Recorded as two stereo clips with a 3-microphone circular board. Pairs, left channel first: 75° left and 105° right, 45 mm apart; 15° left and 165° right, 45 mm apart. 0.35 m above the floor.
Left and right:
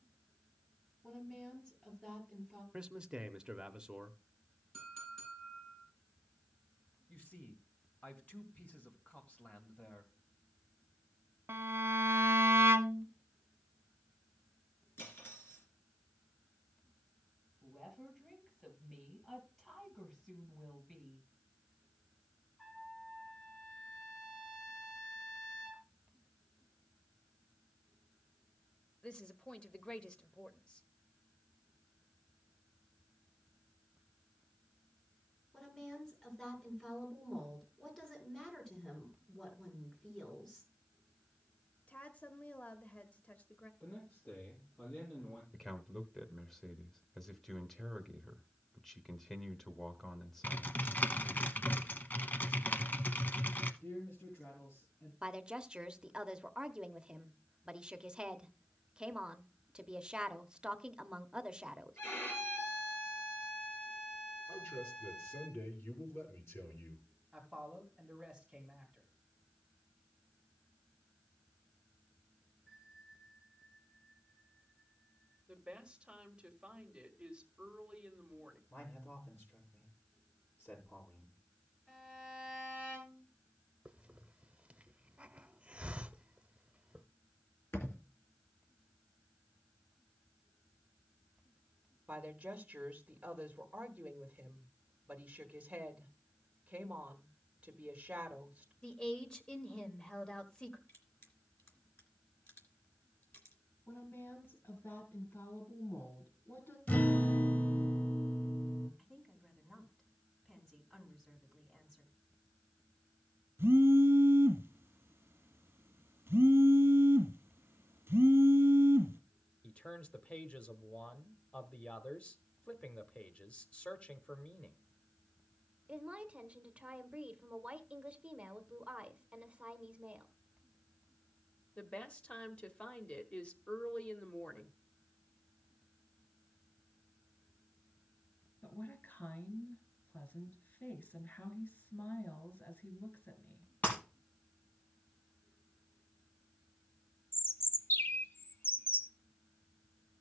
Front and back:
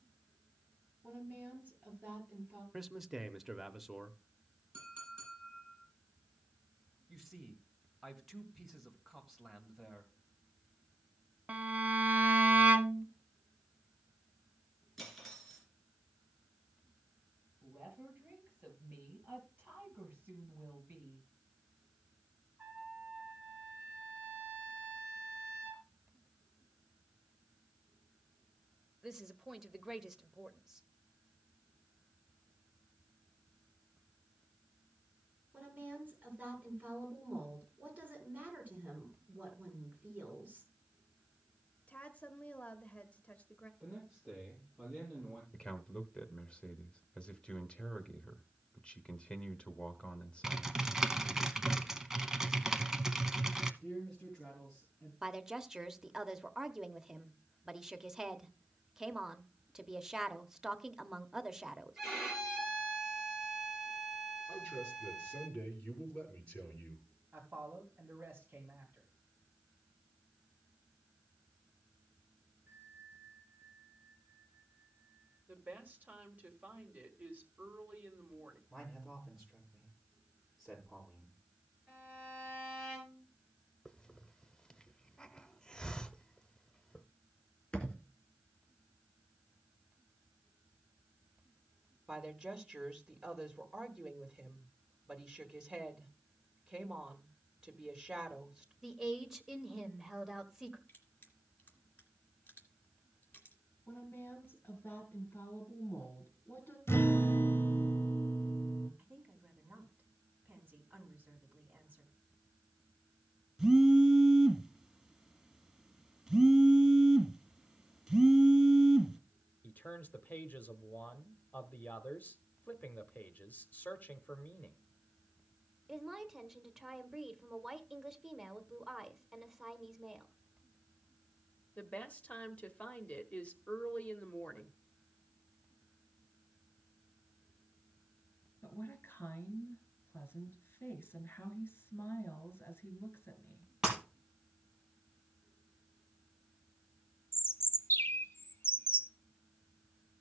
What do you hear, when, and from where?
1.0 s a woman speaking: 140° left, 5 m
2.7 s a man speaking: 100° right, 0.8 m
4.7 s a clink: 150° left, 7.5 m
7.1 s a man speaking: 110° left, 2.0 m
11.5 s a violin: 115° right, 0.5 m
15.0 s cutlery clinking: 100° left, 2.5 m
17.6 s a woman speaking: 150° left, 6 m
22.6 s a trumpet: 145° left, 3.5 m
29.0 s a woman speaking: 125° left, 1.1 m
35.5 s a woman speaking: 145° left, 5 m
41.9 s a woman speaking: 50° left, 1.0 m
43.8 s a man speaking: 125° left, 7.5 m
45.5 s a man speaking: 10° left, 1.3 m
50.4 s typing on a keyboard: 115° left, 0.8 m
53.8 s a man speaking: 105° left, 4 m
55.2 s a woman speaking: 115° right, 0.8 m
62.0 s a violin: 110° left, 4 m
64.5 s a man speaking: 80° left, 5 m
67.3 s a man speaking: 160° left, 2.5 m
72.7 s a bell: 140° left, 6.5 m
75.5 s a woman speaking: 165° right, 1.8 m
78.7 s a man speaking: 110° left, 7.5 m
81.9 s a violin: 130° left, 8 m
83.8 s a hiss: 55° right, 0.7 m
87.7 s a thud: 85° left, 2.5 m
92.1 s a woman speaking: 120° right, 1.4 m
98.8 s a woman speaking: 120° left, 1.6 m
100.9 s crushing: 65° left, 2.5 m
103.9 s a woman speaking: 55° left, 4 m
106.9 s a guitar: 35° left, 1.4 m
109.0 s a woman speaking: 150° left, 3.5 m
113.6 s a phone buzzing: 90° right, 1.1 m
119.6 s a man speaking: 30° left, 1.1 m
125.9 s a woman speaking: 100° right, 1.1 m
131.8 s a woman speaking: 40° left, 1.0 m
138.6 s a woman speaking: 35° left, 2.5 m
143.8 s breaking glass: 120° left, 3.5 m
147.3 s a bird: 45° left, 0.5 m